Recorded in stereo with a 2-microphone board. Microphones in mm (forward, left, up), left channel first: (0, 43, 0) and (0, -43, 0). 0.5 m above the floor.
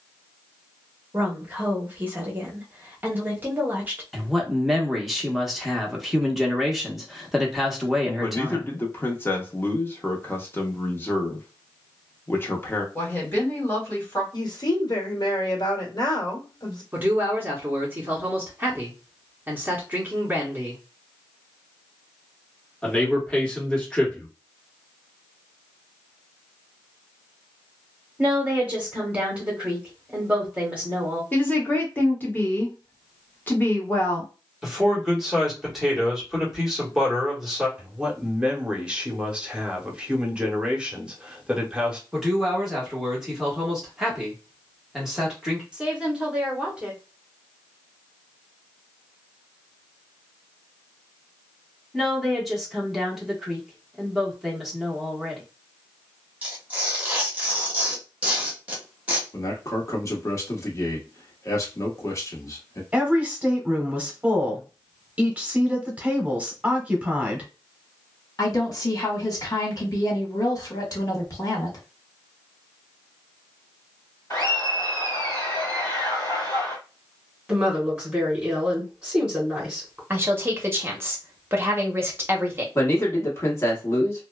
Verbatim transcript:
"Rum Cove," he said again, and lifting the latched... And what memories she must have of human generations that had passed away in her but time. But neither did the princess lose her accustomed reserve, which her parents... What had been a lovely frock... You seem very merry about it now. For two hours afterwards he felt almost happy, and sat drinking brandy. A neighbor pays him this tribute. No, they had just come down to the creek, and both they must know all. It is a great thing to be, to be, well... Four good-sized potatoes, put a piece of butter of the size... And what memories she must have of human generations that had passed... For two hours afterwards he felt almost happy, and sat drinking... Save them till they are wanted. No, they had just come down to the creek, and both they must know already. When that car comes abreast of the gate, ask no questions. Every stateroom was full, each seat at the tables occupied. I don't see how his kind can be any real threat to another planet. The mother looks very ill and seems a nice. I shall take the chance, but having risked everything. But neither did the princess lose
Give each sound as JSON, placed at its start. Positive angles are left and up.
{"t": 1.1, "sound": "a woman speaking", "side_deg": -25, "distance_m": 0.9}
{"t": 4.1, "sound": "a man speaking", "side_deg": 0, "distance_m": 0.8}
{"t": 8.2, "sound": "a man speaking", "side_deg": 25, "distance_m": 0.7}
{"t": 12.9, "sound": "a woman speaking", "side_deg": 25, "distance_m": 1.7}
{"t": 14.3, "sound": "a woman speaking", "side_deg": 50, "distance_m": 1.3}
{"t": 16.9, "sound": "a man speaking", "side_deg": -25, "distance_m": 1.2}
{"t": 22.8, "sound": "a man speaking", "side_deg": 15, "distance_m": 1.4}
{"t": 28.2, "sound": "a woman speaking", "side_deg": -15, "distance_m": 1.1}
{"t": 31.3, "sound": "a woman speaking", "side_deg": 20, "distance_m": 1.2}
{"t": 34.6, "sound": "a man speaking", "side_deg": -5, "distance_m": 1.4}
{"t": 37.8, "sound": "a man speaking", "side_deg": -15, "distance_m": 0.8}
{"t": 42.1, "sound": "a man speaking", "side_deg": -5, "distance_m": 1.1}
{"t": 45.7, "sound": "a woman speaking", "side_deg": -10, "distance_m": 1.3}
{"t": 51.9, "sound": "a woman speaking", "side_deg": -5, "distance_m": 1.1}
{"t": 56.4, "sound": "tearing paper", "side_deg": -20, "distance_m": 1.1}
{"t": 59.3, "sound": "a man speaking", "side_deg": 40, "distance_m": 1.0}
{"t": 62.9, "sound": "a woman speaking", "side_deg": -20, "distance_m": 1.1}
{"t": 68.4, "sound": "a woman speaking", "side_deg": 50, "distance_m": 1.3}
{"t": 74.3, "sound": "laughter", "side_deg": 45, "distance_m": 1.7}
{"t": 77.5, "sound": "a woman speaking", "side_deg": -15, "distance_m": 1.4}
{"t": 80.1, "sound": "a woman speaking", "side_deg": -30, "distance_m": 0.8}
{"t": 82.8, "sound": "a man speaking", "side_deg": 30, "distance_m": 1.2}